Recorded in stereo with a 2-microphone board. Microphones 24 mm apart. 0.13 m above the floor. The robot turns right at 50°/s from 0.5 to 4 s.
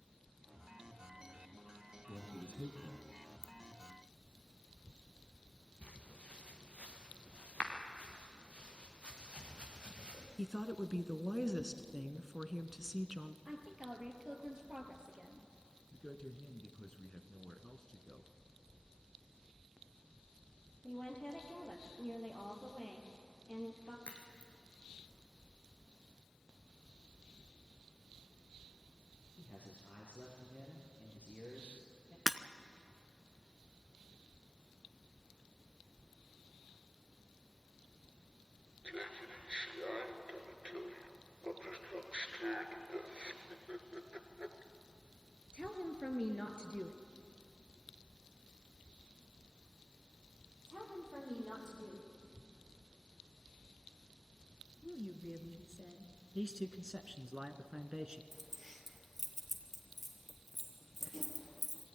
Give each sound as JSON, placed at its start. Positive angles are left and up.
{"t": 2.1, "sound": "a man speaking", "azimuth_deg": 105, "distance_m": 3.5}
{"t": 3.4, "sound": "a ringtone", "side_deg": 0, "distance_m": 0.5}
{"t": 5.8, "sound": "footsteps", "side_deg": 65, "distance_m": 3.5}
{"t": 10.4, "sound": "a woman speaking", "side_deg": -5, "distance_m": 1.2}
{"t": 13.4, "sound": "a woman speaking", "side_deg": -30, "distance_m": 3.0}
{"t": 15.9, "sound": "a man speaking", "side_deg": 25, "distance_m": 1.2}
{"t": 20.8, "sound": "a woman speaking", "side_deg": 35, "distance_m": 3.5}
{"t": 24.1, "sound": "a crack", "side_deg": 50, "distance_m": 4.5}
{"t": 29.4, "sound": "a man speaking", "side_deg": 60, "distance_m": 3.0}
{"t": 32.3, "sound": "breaking glass", "side_deg": 10, "distance_m": 0.6}
{"t": 38.8, "sound": "laughter", "side_deg": -45, "distance_m": 1.8}
{"t": 45.5, "sound": "a woman speaking", "side_deg": 40, "distance_m": 1.7}
{"t": 50.7, "sound": "a woman speaking", "side_deg": -5, "distance_m": 5.5}
{"t": 54.8, "sound": "a woman speaking", "side_deg": 0, "distance_m": 1.7}
{"t": 56.4, "sound": "a man speaking", "side_deg": -25, "distance_m": 1.2}
{"t": 58.3, "sound": "keys jangling", "side_deg": 0, "distance_m": 2.5}